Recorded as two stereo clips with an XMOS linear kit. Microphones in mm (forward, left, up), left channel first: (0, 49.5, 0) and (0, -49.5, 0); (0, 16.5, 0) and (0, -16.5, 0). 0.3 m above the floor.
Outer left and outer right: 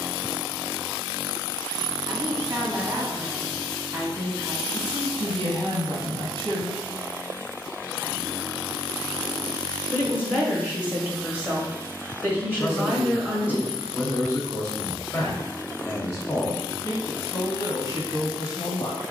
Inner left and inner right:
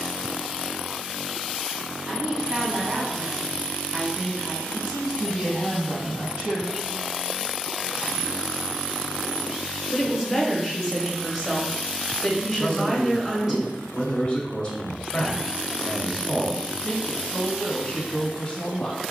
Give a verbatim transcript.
I didn't found that out. I think it seems to be a handwriting by church. But it was better, she said to herself, that he should lie there unto... When there is a course in the track, and his fault, I think that so little should go for so much.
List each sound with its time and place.
2.1 s a woman speaking: 30° right (ahead or behind), 1.9 m
4.7 s a woman speaking: 55° right (ahead or behind), 1.9 m
9.9 s a woman speaking: 20° right (ahead or behind), 1.0 m
12.6 s a man speaking: 25° left (ahead or behind), 1.0 m
16.7 s a woman speaking: 35° left (ahead or behind), 1.4 m